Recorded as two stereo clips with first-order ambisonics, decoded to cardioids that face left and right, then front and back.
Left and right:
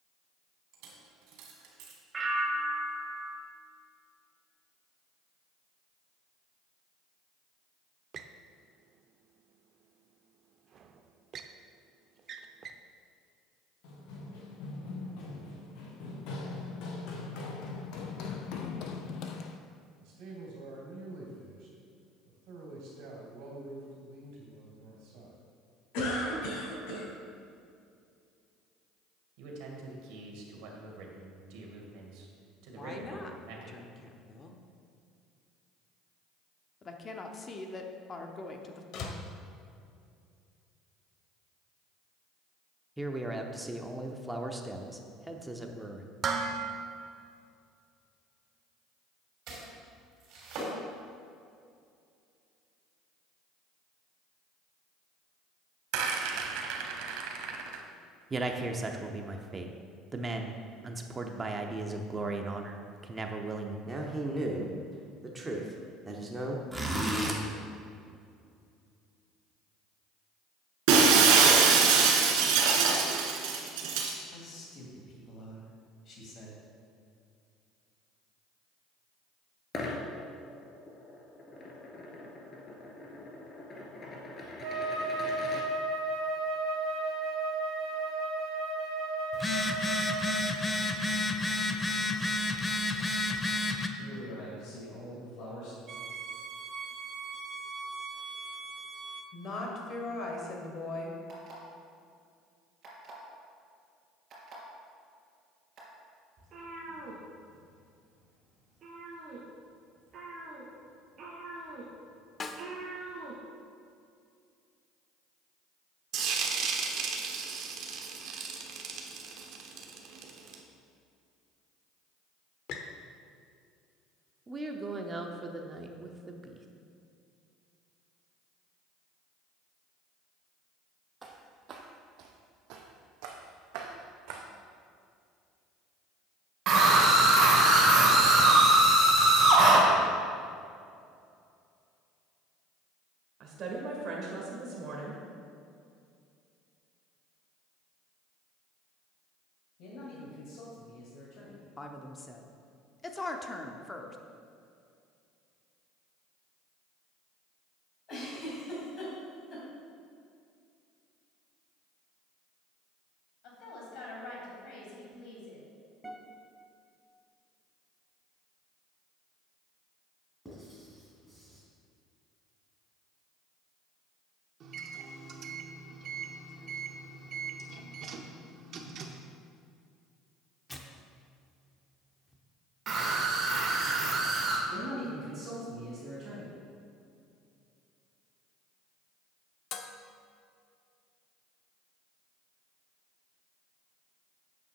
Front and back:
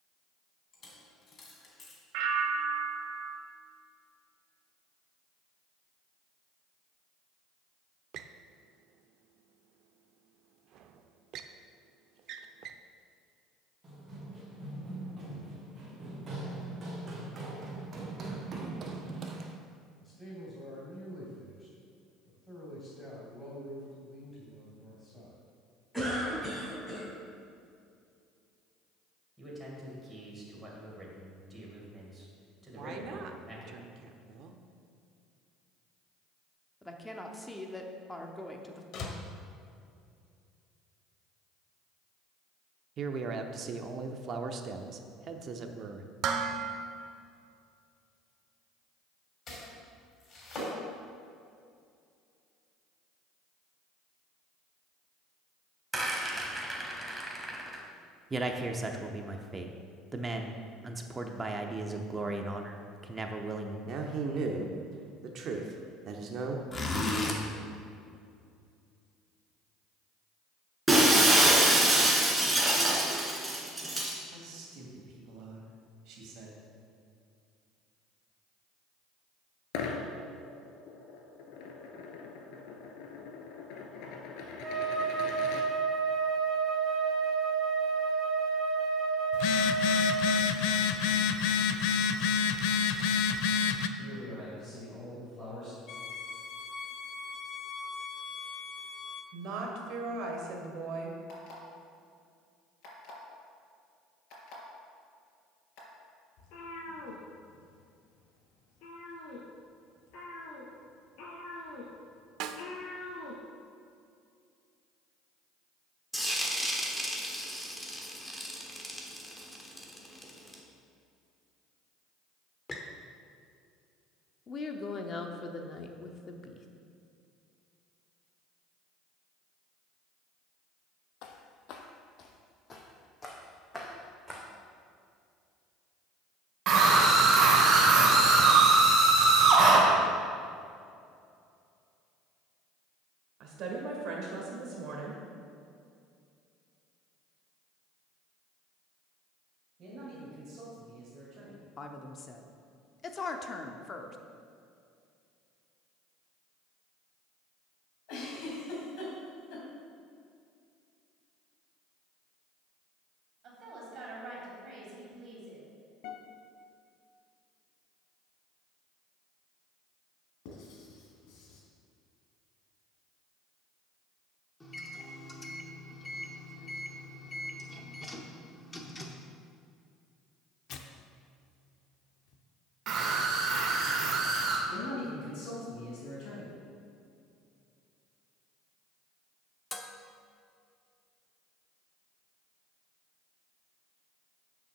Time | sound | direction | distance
0.7 | a dropped coin | 65° right | 2 m
2.1 | a bell | 165° right | 1.2 m
8.1 | a squeak | 145° right | 0.5 m
13.8 | running footsteps | 110° left | 4 m
20.0 | a man speaking | 85° right | 3 m
25.9 | a cough | 85° left | 4 m
29.4 | a man speaking | 95° right | 2 m
32.7 | a woman speaking | 155° left | 0.9 m
36.8 | a woman speaking | 80° left | 0.8 m
38.9 | a door slam | 45° left | 1.3 m
43.0 | a man speaking | 175° right | 0.7 m
46.2 | dishes clattering | 150° right | 1.0 m
49.5 | chopping | 60° right | 3.5 m
55.9 | a rattle | 100° right | 1.4 m
58.3 | a man speaking | 130° right | 0.7 m
63.9 | a man speaking | 160° right | 0.9 m
66.7 | a zipper | 20° right | 1.1 m
70.9 | breaking glass | 95° right | 2 m
74.3 | a man speaking | 145° left | 2.5 m
79.7 | a dropped coin | 20° left | 1.6 m
84.6 | a flute | 125° right | 1.7 m
89.3 | a phone buzzing | 10° left | 0.6 m
94.0 | a man speaking | 65° left | 3 m
95.9 | a violin | 40° right | 1.2 m
99.3 | a woman speaking | 145° left | 1.9 m
101.3 | an alarm clock | 30° right | 4 m
106.4 | a cat meowing | 30° right | 2.5 m
112.4 | a snare drum | 160° left | 0.6 m
116.1 | frying | 90° right | 1.2 m
122.7 | a squeak | 70° left | 1.0 m
124.5 | a woman speaking | 35° right | 0.8 m
131.2 | footsteps | 15° right | 1.2 m
136.7 | a scream | 135° right | 2.5 m
143.4 | a woman speaking | 140° right | 1.7 m
149.8 | a man speaking | 115° left | 2.5 m
151.8 | a woman speaking | 25° left | 0.7 m
158.1 | a giggle | 30° left | 3 m
163.4 | a woman speaking | 125° left | 3.5 m
166.0 | a guitar | 5° right | 1.3 m
170.4 | writing | straight ahead | 2.5 m
174.6 | a microwave | 75° right | 0.9 m
180.7 | tearing paper | 10° left | 0.8 m
182.9 | a scream | 140° right | 2 m
184.7 | a man speaking | 25° right | 4 m
189.7 | dishes clattering | 75° left | 0.7 m